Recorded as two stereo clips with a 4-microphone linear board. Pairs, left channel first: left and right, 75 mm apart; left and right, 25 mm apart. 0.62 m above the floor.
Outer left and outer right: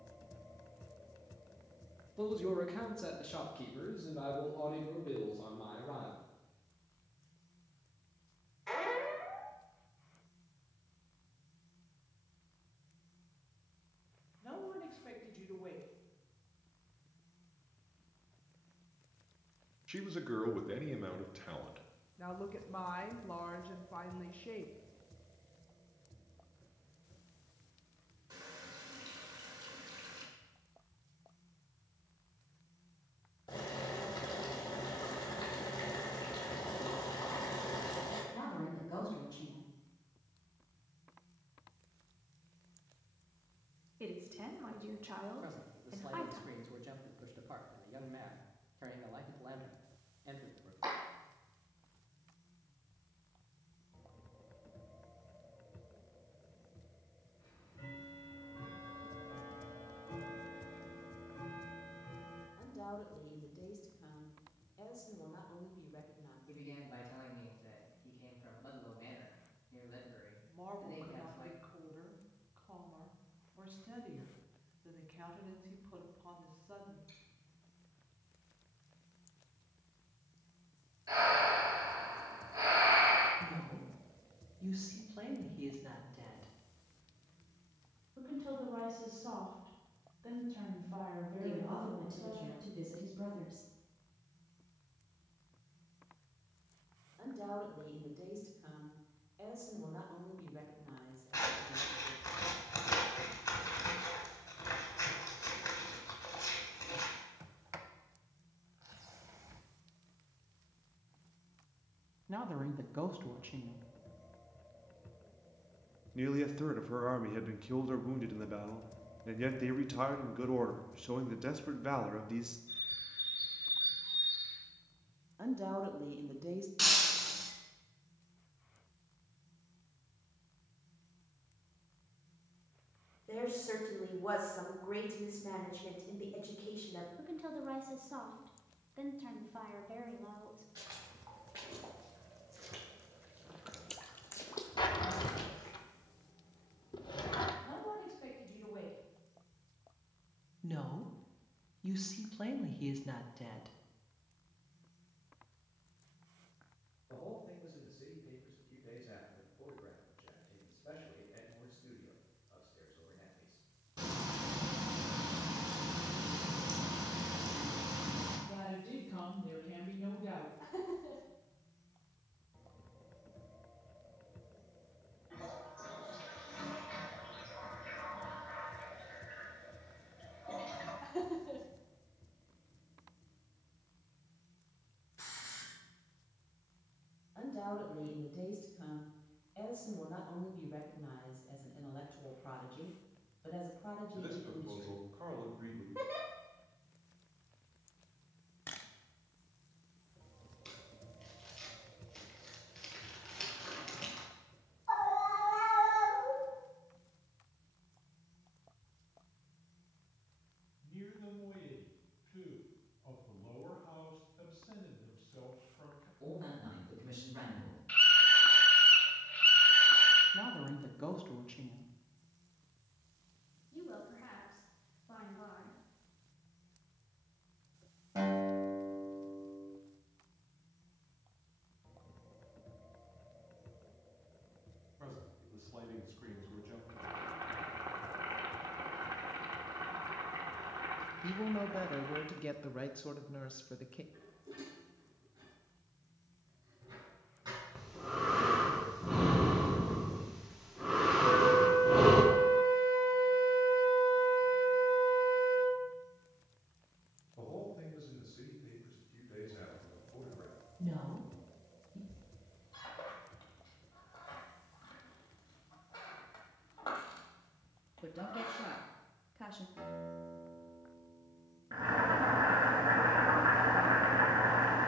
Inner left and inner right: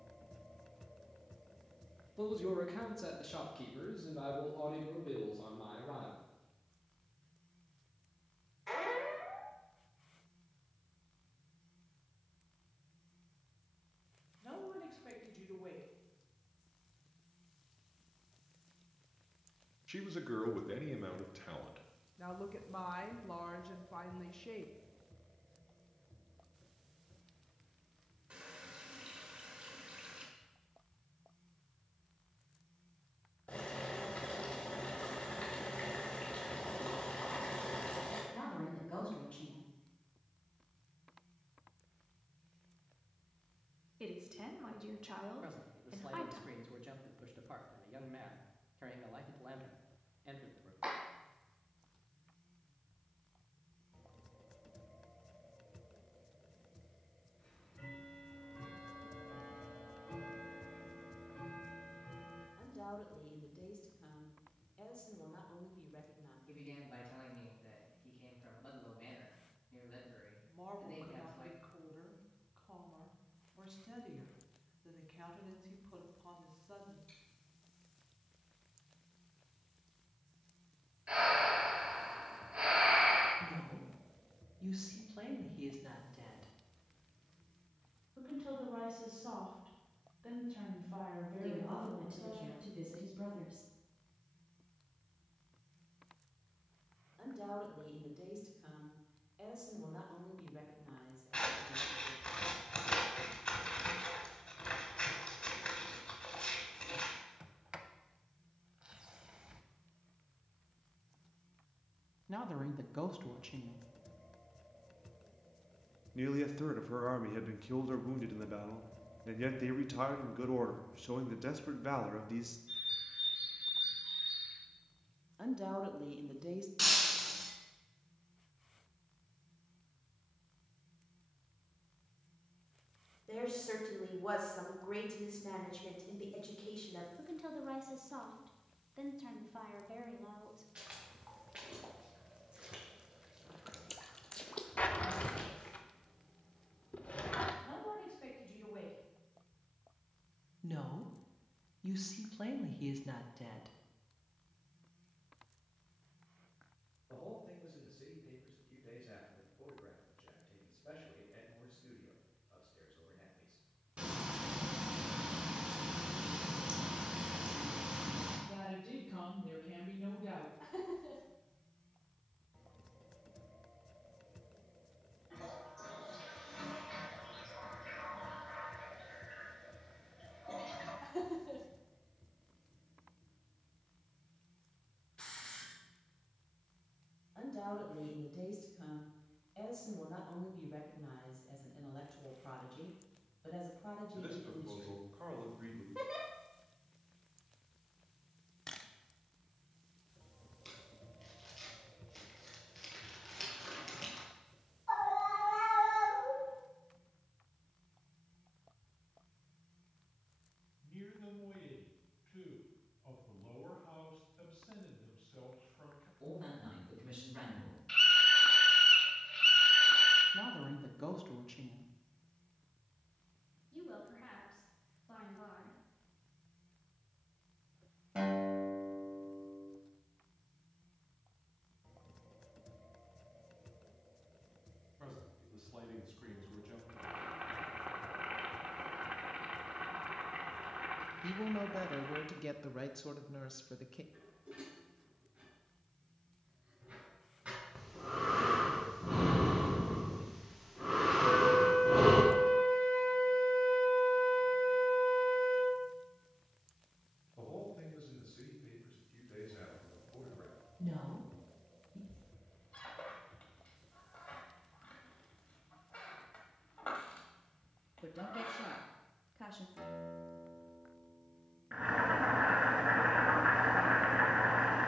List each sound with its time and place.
2.2 s a man speaking: 10° right (ahead or behind), 1.0 m; by 6.2 s 40° left (ahead or behind), 2.5 m
8.7 s a squeak: 5° left (ahead or behind), 0.8 m
14.4 s a man speaking: 15° left (ahead or behind), 1.6 m
19.9 s a man speaking: 10° right (ahead or behind), 0.8 m
22.2 s a woman speaking: 20° left (ahead or behind), 0.6 m
28.3 s a running tap: 65° right (ahead or behind), 1.2 m
33.5 s boiling: 85° left, 1.7 m
38.3 s a woman speaking: 70° left (ahead or behind), 3.5 m
44.0 s a woman speaking: 30° right (ahead or behind), 1.0 m
45.4 s a man speaking: 55° right (ahead or behind), 0.9 m
50.8 s a clap: 70° right (ahead or behind), 2.5 m
57.4 s ticking: 75° left (ahead or behind), 3.5 m
62.6 s a woman speaking: 55° left (ahead or behind), 1.4 m
66.5 s a man speaking: 55° left (ahead or behind), 4.5 m
70.5 s a woman speaking: 25° right (ahead or behind), 1.3 m
77.1 s chewing: 55° left (ahead or behind), 4 m
81.1 s breathing: 60° right (ahead or behind), 4.5 m
83.4 s a woman speaking: 35° right (ahead or behind), 1.6 m
88.2 s a woman speaking: 65° right (ahead or behind), 2.5 m
91.4 s a woman speaking: 70° right (ahead or behind), 3 m
97.2 s a woman speaking: 40° right (ahead or behind), 2 m
101.3 s scissors: 50° left (ahead or behind), 1.1 m
107.4 s a sliding door: 45° right (ahead or behind), 0.5 m
112.3 s a woman speaking: 25° right (ahead or behind), 0.6 m
116.2 s a man speaking: 10° right (ahead or behind), 0.6 m
122.7 s a bird: 80° right, 4 m
125.4 s a woman speaking: 35° right (ahead or behind), 0.7 m
126.8 s breaking glass: centre (ahead or behind), 1.1 m
133.3 s a woman speaking: 35° left (ahead or behind), 2 m
137.2 s a woman speaking: 25° right (ahead or behind), 1.1 m
140.8 s footsteps: 55° right (ahead or behind), 3 m; by 145.8 s 70° left (ahead or behind), 1.8 m
144.8 s a drawer: 80° left, 0.5 m
147.6 s a man speaking: 70° left (ahead or behind), 3 m
150.6 s a woman speaking: 5° left (ahead or behind), 0.7 m
157.1 s a man speaking: 65° left (ahead or behind), 3 m
164.0 s frying: 70° right (ahead or behind), 1.6 m
168.5 s a woman speaking: 40° left (ahead or behind), 2.5 m
170.6 s laughter: 45° left (ahead or behind), 1.4 m
175.3 s a toilet flushing: 15° left (ahead or behind), 1.9 m
181.0 s laughter: 10° left (ahead or behind), 1.1 m
185.2 s a hiss: 45° left (ahead or behind), 1.5 m
187.3 s a woman speaking: 25° left (ahead or behind), 3 m
194.2 s a man speaking: 75° right (ahead or behind), 1.8 m
195.9 s a giggle: 35° right (ahead or behind), 1.6 m
198.7 s a camera shutter: 30° left (ahead or behind), 0.5 m
200.7 s crumpling: 10° left (ahead or behind), 1.9 m
204.9 s a scream: 50° left (ahead or behind), 3 m
210.8 s a man speaking: 80° left, 3 m
216.2 s a man speaking: 60° right (ahead or behind), 4.5 m
217.9 s a scream: 20° left (ahead or behind), 1.0 m
220.3 s a woman speaking: 15° left (ahead or behind), 0.8 m
223.7 s a woman speaking: 50° left (ahead or behind), 3.5 m
228.2 s a guitar: 50° right (ahead or behind), 1.7 m
235.0 s a man speaking: 40° right (ahead or behind), 1.8 m
236.9 s boiling: 60° right (ahead or behind), 0.8 m
241.2 s a woman speaking: 15° left (ahead or behind), 0.5 m
244.1 s dishes clattering: 80° right, 4.5 m
247.8 s breathing: 10° right (ahead or behind), 1.4 m
251.2 s a flute: 70° left (ahead or behind), 0.9 m
257.4 s a man speaking: 70° left (ahead or behind), 3 m
260.8 s a woman speaking: 30° right (ahead or behind), 2.0 m
262.1 s a squeak: 90° left, 1.3 m
268.0 s a woman speaking: 10° right (ahead or behind), 0.7 m
269.8 s a guitar: 30° right (ahead or behind), 1.4 m
271.7 s boiling: 75° right (ahead or behind), 1.7 m